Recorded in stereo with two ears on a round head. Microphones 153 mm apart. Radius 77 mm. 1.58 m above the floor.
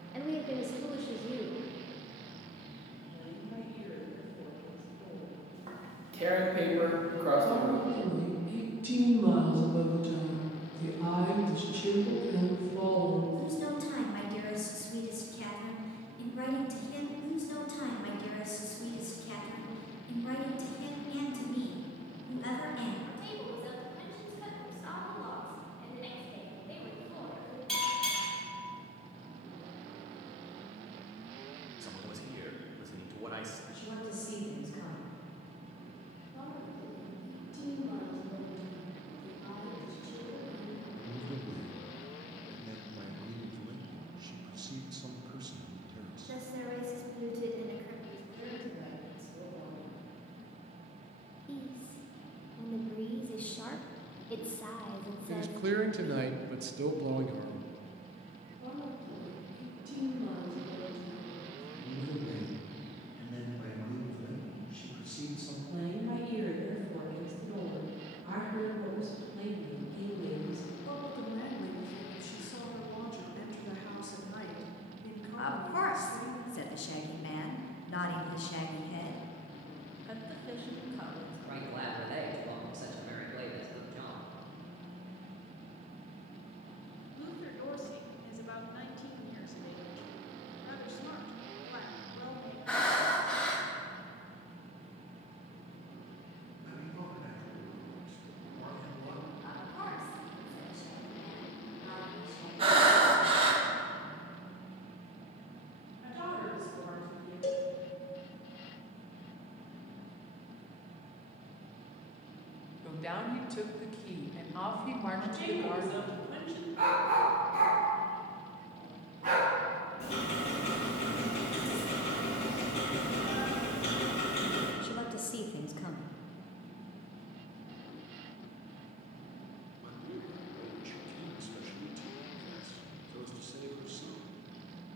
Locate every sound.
0.1 s a woman speaking: centre (ahead or behind), 0.6 m
3.1 s a woman speaking: 10° left (ahead or behind), 3 m
5.5 s tearing paper: 40° right (ahead or behind), 1.1 m
7.5 s a woman speaking: 10° right (ahead or behind), 1.9 m
13.3 s a woman speaking: 60° left (ahead or behind), 1.6 m
17.2 s a woman speaking: 75° left (ahead or behind), 1.7 m
23.1 s a woman speaking: 10° left (ahead or behind), 2.5 m
27.7 s a bell: centre (ahead or behind), 3 m
31.8 s a man speaking: 20° right (ahead or behind), 0.7 m
33.7 s a woman speaking: 25° left (ahead or behind), 2 m
36.3 s a woman speaking: 20° left (ahead or behind), 3 m
41.0 s a man speaking: 25° right (ahead or behind), 0.7 m
46.3 s a woman speaking: 65° right (ahead or behind), 1.2 m
48.0 s a man speaking: 35° right (ahead or behind), 1.9 m
51.5 s a woman speaking: 10° left (ahead or behind), 0.6 m
55.3 s a man speaking: 65° right (ahead or behind), 0.6 m
58.6 s a woman speaking: 50° right (ahead or behind), 3 m
61.8 s a man speaking: 5° left (ahead or behind), 3 m
65.7 s a woman speaking: 35° right (ahead or behind), 3 m
70.8 s a woman speaking: 70° left (ahead or behind), 1.4 m
75.4 s a woman speaking: 75° left (ahead or behind), 0.9 m
80.0 s a woman speaking: 10° right (ahead or behind), 1.1 m
81.5 s a man speaking: 45° right (ahead or behind), 0.8 m
87.1 s a woman speaking: 80° left, 1.0 m
92.7 s breathing: 5° left (ahead or behind), 0.9 m
96.6 s a man speaking: 80° right, 2.5 m
99.4 s a woman speaking: 25° left (ahead or behind), 3 m
102.6 s breathing: 35° right (ahead or behind), 0.9 m
106.0 s a woman speaking: 75° right (ahead or behind), 2.5 m
107.4 s a cowbell: 35° left (ahead or behind), 2 m
112.8 s a woman speaking: 5° left (ahead or behind), 0.9 m
115.2 s a woman speaking: 75° right (ahead or behind), 2 m
116.8 s a dog barking: 50° right (ahead or behind), 2 m
120.0 s ticking: 40° left (ahead or behind), 3 m
124.8 s a woman speaking: 30° left (ahead or behind), 0.7 m
129.8 s a man speaking: 45° right (ahead or behind), 0.9 m